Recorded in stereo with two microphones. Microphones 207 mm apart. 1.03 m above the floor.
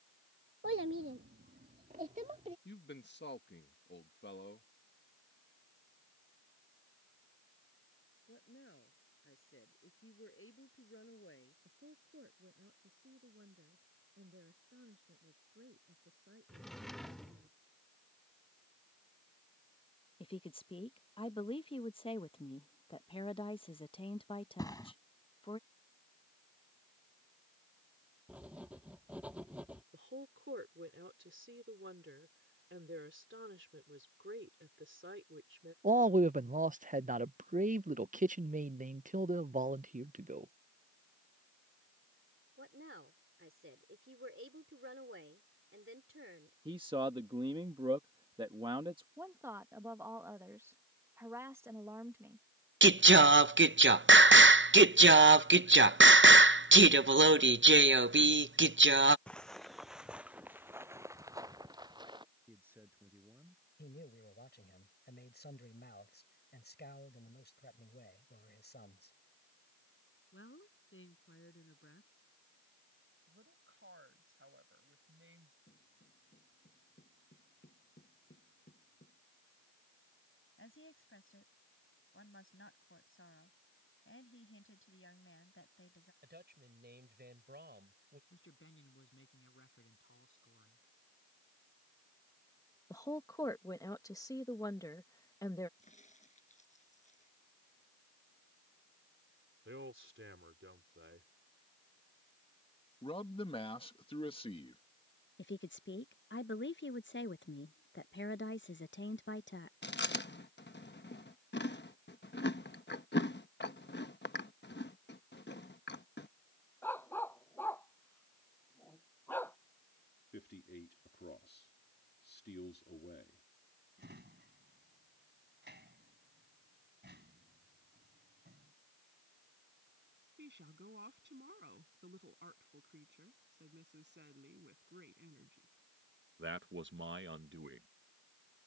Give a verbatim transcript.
Hola, miren. Estamos pre- You've been sulking, old fellow. What now? I said. If you were able to run away. The whole court went out to see the wonder, and their astonishment was great at the sight of the If he could speak, I believe he would say with me that paradise is attained by touch. For the whole court went out to see the wonder, and their astonishment was great at the sight which met. All would have been lost had not a brave little kitchen maid named Tilda volunteered to go. What now? I said. If you were able to run away and then turn. He saw the gleaming brook that wound its. One thought above all others harassed and alarmed me. Good job, good job, good job, good job. T W O D J O B, good job. He had said twenty-one. He knew we were watching him and made sundry mouths and scowled in the most threatening way over his sons. Well, they inquired in a breath. Little cards, however, with names. As he expressed it, one must not court sorrow, and he hinted to the young man that they desired. A Dutchman named Van Braam. Mister Benyon was making a record in tall scoring. The whole court went out to see the wonder, and their. They all stammer, don't they? Rub the mask through a sieve. If he could speak, I believe he would say with me that paradise is attained by touch. Fifty-eight across. Steals away. He shall go off tomorrow, the little artful creature, said Missus Sadley with great energy. That was my undoing.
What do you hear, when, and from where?
0.6 s a child speaking: 75° right (ahead or behind); by 2.5 s 30° right (ahead or behind)
2.6 s a man speaking: 60° left (ahead or behind)
8.3 s a woman speaking: 80° left
11.7 s a woman speaking: 85° right
16.5 s a drawer: centre (ahead or behind)
20.2 s a woman speaking: 25° left (ahead or behind)
24.6 s a thud: 20° left (ahead or behind)
28.3 s writing: 5° right (ahead or behind)
29.9 s a woman speaking: 70° right (ahead or behind)
35.8 s a man speaking: 40° right (ahead or behind)
42.6 s a woman speaking: 80° right
46.6 s a man speaking: 25° right (ahead or behind)
49.2 s a woman speaking: 10° right (ahead or behind)
52.8 s singing: 65° right (ahead or behind)
59.3 s footsteps: 5° left (ahead or behind); by 62.2 s 20° right (ahead or behind)
62.5 s a man speaking: 10° right (ahead or behind)
63.8 s a man speaking: 55° left (ahead or behind)
70.3 s a woman speaking: 75° left (ahead or behind)
73.3 s a woman speaking: 80° right
75.7 s footsteps: 55° left (ahead or behind)
80.6 s a woman speaking: 80° left
86.2 s a man speaking: 55° right (ahead or behind)
88.3 s a man speaking: 80° left
92.9 s a woman speaking: 15° left (ahead or behind)
95.8 s a crack: 35° left (ahead or behind)
99.7 s a man speaking: 75° right (ahead or behind)
103.0 s a man speaking: 25° left (ahead or behind)
105.4 s a woman speaking: 65° left (ahead or behind)
109.8 s chewing: 60° left (ahead or behind)
116.8 s a dog barking: 10° left (ahead or behind)
120.3 s a man speaking: 55° left (ahead or behind)
124.0 s a drawer: 55° right (ahead or behind)
130.4 s a woman speaking: 60° right (ahead or behind)
136.4 s a man speaking: 65° right (ahead or behind)